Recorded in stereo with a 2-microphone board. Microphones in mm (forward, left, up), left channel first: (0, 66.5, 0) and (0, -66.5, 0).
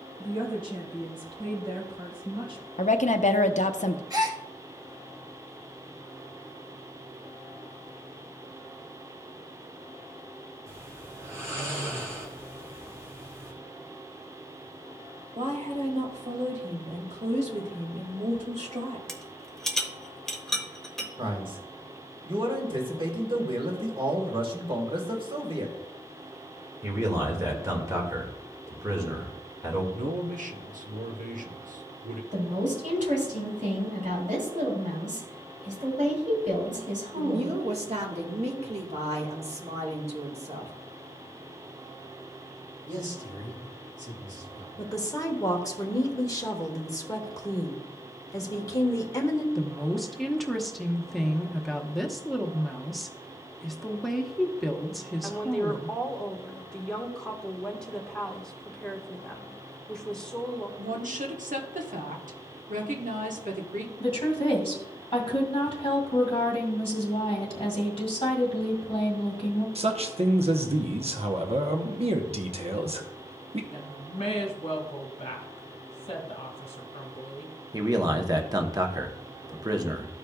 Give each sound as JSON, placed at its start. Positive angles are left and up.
{"t": 0.2, "sound": "a woman speaking", "side_deg": -40, "distance_m": 3.0}
{"t": 2.8, "sound": "a woman speaking", "side_deg": 65, "distance_m": 0.6}
{"t": 4.1, "sound": "a gasp", "side_deg": -30, "distance_m": 1.2}
{"t": 10.7, "sound": "snoring", "side_deg": -20, "distance_m": 3.0}
{"t": 15.3, "sound": "a woman speaking", "side_deg": -65, "distance_m": 1.8}
{"t": 19.1, "sound": "a rattle", "side_deg": 5, "distance_m": 1.2}
{"t": 21.2, "sound": "a man speaking", "side_deg": -40, "distance_m": 1.5}
{"t": 26.8, "sound": "a man speaking", "side_deg": -25, "distance_m": 1.9}
{"t": 29.9, "sound": "a man speaking", "side_deg": -85, "distance_m": 1.0}
{"t": 32.3, "sound": "a woman speaking", "side_deg": -80, "distance_m": 3.5}
{"t": 37.1, "sound": "a woman speaking", "side_deg": -55, "distance_m": 1.5}
{"t": 42.9, "sound": "a man speaking", "side_deg": -70, "distance_m": 2.5}
{"t": 44.8, "sound": "a woman speaking", "side_deg": 25, "distance_m": 1.3}
{"t": 49.5, "sound": "a woman speaking", "side_deg": 0, "distance_m": 1.0}
{"t": 55.2, "sound": "a woman speaking", "side_deg": 5, "distance_m": 1.4}
{"t": 60.8, "sound": "a woman speaking", "side_deg": -80, "distance_m": 1.3}
{"t": 64.0, "sound": "a woman speaking", "side_deg": 45, "distance_m": 2.5}
{"t": 69.8, "sound": "a man speaking", "side_deg": -50, "distance_m": 0.8}
{"t": 73.7, "sound": "a woman speaking", "side_deg": 55, "distance_m": 1.9}
{"t": 77.7, "sound": "a man speaking", "side_deg": -30, "distance_m": 0.9}